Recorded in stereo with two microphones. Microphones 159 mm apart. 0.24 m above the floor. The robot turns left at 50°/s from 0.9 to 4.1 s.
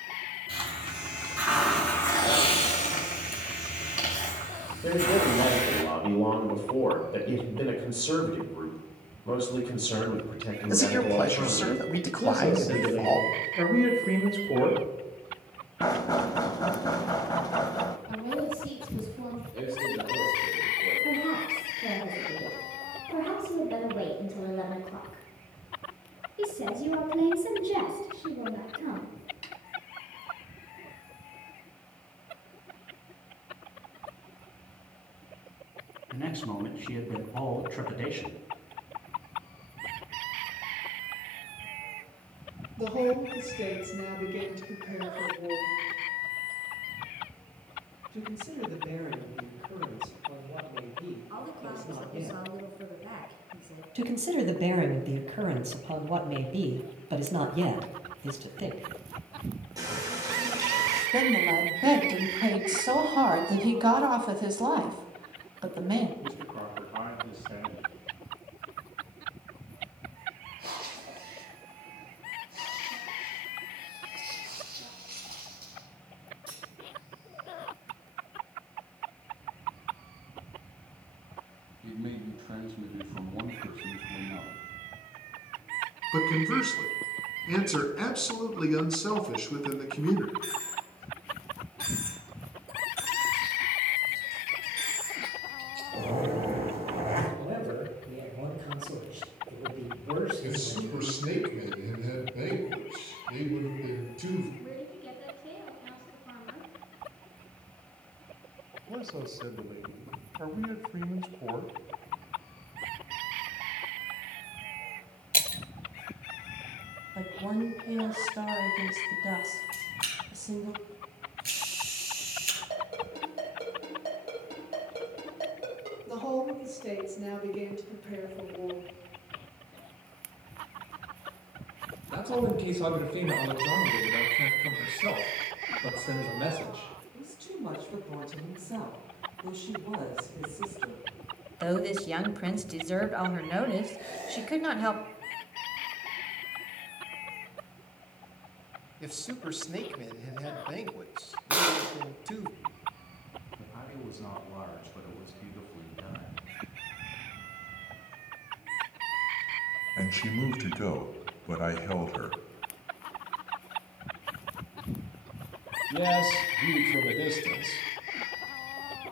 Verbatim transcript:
There's been a medical lobby long before, but it had been a conservative group, mostly concerned with protecting Is it your pleasure, sir, that we decline to be all? Are we at Freeman's Court? A row of seats was formed. Perhaps, Claire hesitated. Perhaps you had better wait until eleven o'clock. He says you are playing some jest. She will not come. The next moment, she had been all trepidation. The whole estates now began to prepare for war. To consider the bearing of the occurrence on what may be, all the classes that we saw a little further back, he said. To consider the bearing of the occurrence upon what may be, but is not yet, is to think. Then the lad begged and prayed so hard that he got off with his life. But the man... Mister Crawford, I understand. It may be transmitted from one person to another. But conversely, ants are absolutely unselfish within the community. However, we have one consolation. It would be worse if Super Snake Man had had banquets. They would have been too. Where did you get that tail, Master Farmer? Bless us, said the lady. Are we at Freeman's Court? Like one pale star against the dusk, a single... The whole of the states now began to prepare for war. That's all in case Agrafena Alexandrovna can't come herself, but sends a message. It was too much for Thornton himself, though she was his sister. Though this young prince deserved all her notice, she could not help... If Super Snake Man had had banquets, they would have been too. The patio was not large, but it was beautifully done. And she moved to go, but I held her. Yes, viewed from a distance.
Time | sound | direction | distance
0.5 | a hiss | 145° right | 2.5 m
4.8 | a man speaking | 30° left (ahead or behind) | 5.5 m
10.7 | a man speaking | 15° left (ahead or behind) | 1.3 m
12.2 | a man speaking | centre (ahead or behind) | 3.5 m
15.8 | knocking | 25° left (ahead or behind) | 0.9 m
18.1 | a woman speaking | 55° right (ahead or behind) | 6 m
19.5 | a man speaking | 70° right (ahead or behind) | 5 m
21.0 | a woman speaking | 20° left (ahead or behind) | 3.5 m
26.4 | a woman speaking | 55° right (ahead or behind) | 3.5 m
29.4 | a snare drum | 45° left (ahead or behind) | 1.4 m
36.1 | a man speaking | 10° left (ahead or behind) | 2.5 m
42.8 | a woman speaking | 50° right (ahead or behind) | 4 m
48.1 | a man speaking | 45° right (ahead or behind) | 5.5 m
51.3 | a woman speaking | 30° right (ahead or behind) | 3 m
54.0 | a man speaking | 45° right (ahead or behind) | 1.3 m
59.8 | a running tap | 20° right (ahead or behind) | 3.5 m
61.1 | a woman speaking | 30° right (ahead or behind) | 1.4 m
66.2 | a man speaking | 30° right (ahead or behind) | 6 m
70.6 | breathing | 75° right (ahead or behind) | 4 m
76.5 | cutlery clinking | 30° right (ahead or behind) | 7 m
81.8 | a man speaking | 35° right (ahead or behind) | 1.1 m
86.1 | a man speaking | 5° left (ahead or behind) | 2 m
90.4 | a dropped coin | 80° right | 4.5 m
95.9 | a zipper | 40° right (ahead or behind) | 3.5 m
97.4 | a man speaking | 50° right (ahead or behind) | 5.5 m
100.4 | a man speaking | 60° right (ahead or behind) | 5.5 m
104.6 | a woman speaking | 10° left (ahead or behind) | 3 m
108.9 | a man speaking | 25° right (ahead or behind) | 1.1 m
115.3 | breaking glass | 65° left (ahead or behind) | 0.8 m
117.2 | a woman speaking | 20° right (ahead or behind) | 1.2 m
119.7 | a camera shutter | 70° right (ahead or behind) | 4 m
122.7 | a ringtone | 75° right (ahead or behind) | 5.5 m
126.1 | a woman speaking | centre (ahead or behind) | 5.5 m
132.1 | a man speaking | 35° right (ahead or behind) | 3 m
137.1 | a woman speaking | 30° right (ahead or behind) | 6 m
141.6 | a woman speaking | 5° right (ahead or behind) | 1.0 m
143.9 | a squeak | 10° left (ahead or behind) | 6 m
149.0 | a man speaking | centre (ahead or behind) | 1.0 m
151.5 | a gunshot | 10° right (ahead or behind) | 2.0 m
153.6 | a man speaking | 15° left (ahead or behind) | 2.5 m
160.0 | a man speaking | 20° left (ahead or behind) | 0.9 m
165.9 | a man speaking | 30° left (ahead or behind) | 1.1 m